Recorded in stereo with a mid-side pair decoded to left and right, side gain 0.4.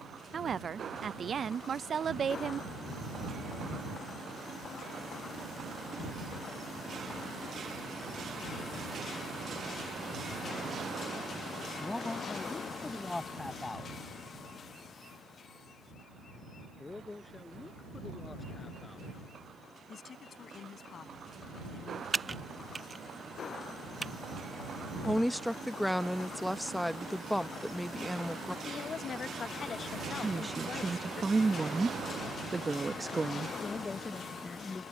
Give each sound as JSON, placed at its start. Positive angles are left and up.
{"t": 0.3, "sound": "a woman speaking", "azimuth_deg": -50}
{"t": 11.8, "sound": "a man speaking", "azimuth_deg": 20}
{"t": 16.8, "sound": "a man speaking", "azimuth_deg": 25}
{"t": 19.9, "sound": "a woman speaking", "azimuth_deg": 60}
{"t": 22.1, "sound": "typing on a keyboard", "azimuth_deg": -30}
{"t": 24.9, "sound": "a woman speaking", "azimuth_deg": 5}
{"t": 28.6, "sound": "a woman speaking", "azimuth_deg": 55}
{"t": 30.2, "sound": "a woman speaking", "azimuth_deg": -25}
{"t": 33.6, "sound": "a woman speaking", "azimuth_deg": 35}